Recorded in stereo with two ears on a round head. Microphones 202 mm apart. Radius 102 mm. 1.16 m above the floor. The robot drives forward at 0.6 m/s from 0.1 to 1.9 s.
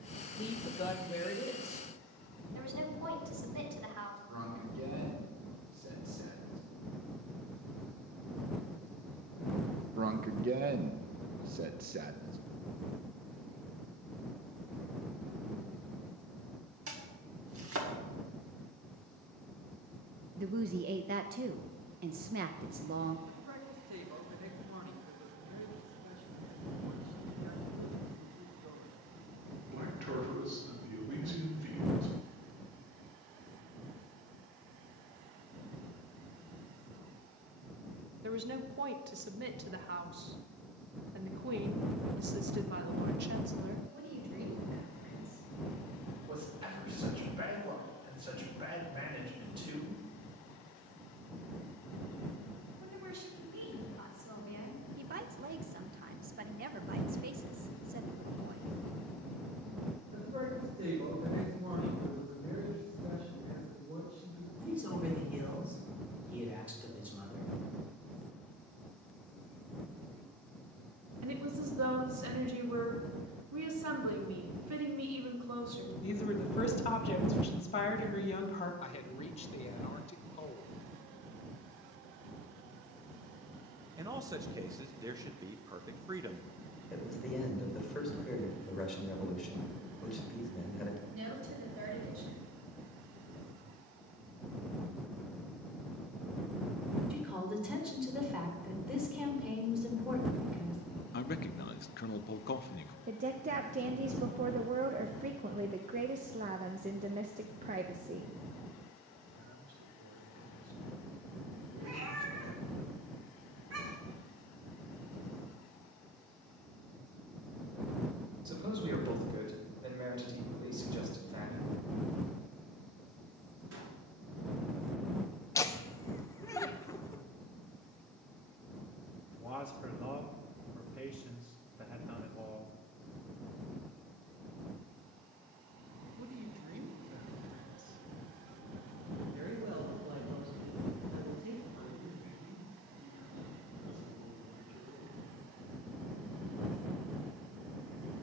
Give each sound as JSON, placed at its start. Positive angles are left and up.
{"t": 0.4, "sound": "a woman speaking", "side_deg": 25, "distance_m": 1.6}
{"t": 2.5, "sound": "a woman speaking", "side_deg": -85, "distance_m": 3.5}
{"t": 4.3, "sound": "a man speaking", "side_deg": -70, "distance_m": 3.5}
{"t": 10.0, "sound": "a man speaking", "side_deg": -40, "distance_m": 0.5}
{"t": 16.9, "sound": "chopping", "side_deg": -65, "distance_m": 2.0}
{"t": 20.4, "sound": "a woman speaking", "side_deg": -40, "distance_m": 0.5}
{"t": 23.3, "sound": "a man speaking", "side_deg": -75, "distance_m": 1.8}
{"t": 29.7, "sound": "a man speaking", "side_deg": -55, "distance_m": 3.0}
{"t": 38.2, "sound": "a woman speaking", "side_deg": -45, "distance_m": 1.1}
{"t": 43.9, "sound": "a woman speaking", "side_deg": -45, "distance_m": 5.5}
{"t": 46.3, "sound": "a man speaking", "side_deg": -25, "distance_m": 5.0}
{"t": 52.8, "sound": "a woman speaking", "side_deg": -80, "distance_m": 4.0}
{"t": 55.0, "sound": "a woman speaking", "side_deg": -40, "distance_m": 0.9}
{"t": 60.1, "sound": "a man speaking", "side_deg": -25, "distance_m": 3.5}
{"t": 64.5, "sound": "a man speaking", "side_deg": -5, "distance_m": 4.0}
{"t": 71.2, "sound": "a woman speaking", "side_deg": -80, "distance_m": 2.0}
{"t": 76.0, "sound": "a woman speaking", "side_deg": 30, "distance_m": 1.6}
{"t": 78.8, "sound": "a man speaking", "side_deg": 25, "distance_m": 1.0}
{"t": 84.0, "sound": "a man speaking", "side_deg": -15, "distance_m": 0.6}
{"t": 86.9, "sound": "a man speaking", "side_deg": 0, "distance_m": 4.0}
{"t": 91.1, "sound": "a woman speaking", "side_deg": -65, "distance_m": 3.0}
{"t": 97.1, "sound": "a woman speaking", "side_deg": -5, "distance_m": 3.5}
{"t": 101.1, "sound": "a man speaking", "side_deg": 45, "distance_m": 0.6}
{"t": 103.1, "sound": "a woman speaking", "side_deg": -30, "distance_m": 0.6}
{"t": 109.3, "sound": "a man speaking", "side_deg": -75, "distance_m": 2.5}
{"t": 111.8, "sound": "a cat meowing", "side_deg": -75, "distance_m": 5.0}
{"t": 118.5, "sound": "a man speaking", "side_deg": -20, "distance_m": 4.0}
{"t": 123.7, "sound": "a gunshot", "side_deg": -75, "distance_m": 4.0}
{"t": 125.5, "sound": "laughter", "side_deg": 15, "distance_m": 0.7}
{"t": 129.3, "sound": "a man speaking", "side_deg": -5, "distance_m": 0.9}
{"t": 136.2, "sound": "a woman speaking", "side_deg": -40, "distance_m": 1.5}
{"t": 139.3, "sound": "a woman speaking", "side_deg": -45, "distance_m": 1.7}
{"t": 141.7, "sound": "a man speaking", "side_deg": -75, "distance_m": 6.5}